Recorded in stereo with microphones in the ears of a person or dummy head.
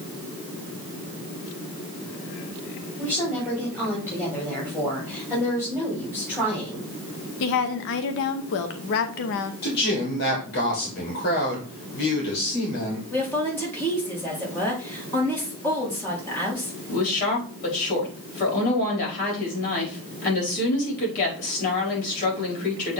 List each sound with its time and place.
3.0 s a woman speaking: 5° left (ahead or behind), 4.5 m
7.4 s a woman speaking: 50° left (ahead or behind), 0.9 m
9.6 s a man speaking: 55° left (ahead or behind), 3.5 m
13.1 s a woman speaking: 10° left (ahead or behind), 3 m
16.9 s a woman speaking: 45° left (ahead or behind), 4.5 m